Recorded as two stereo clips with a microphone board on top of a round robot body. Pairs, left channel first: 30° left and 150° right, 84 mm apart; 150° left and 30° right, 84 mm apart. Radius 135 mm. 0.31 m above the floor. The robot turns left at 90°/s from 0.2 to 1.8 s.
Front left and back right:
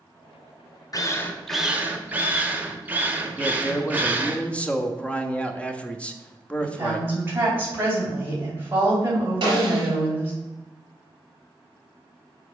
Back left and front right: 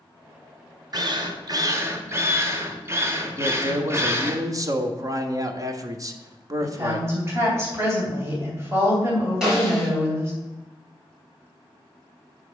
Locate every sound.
0.9 s a drill: 5° right, 1.2 m; by 4.4 s 85° right, 1.2 m
3.4 s a man speaking: 40° right, 1.2 m
6.6 s a woman speaking: 85° right, 3.5 m
9.4 s a snare drum: 110° right, 4.5 m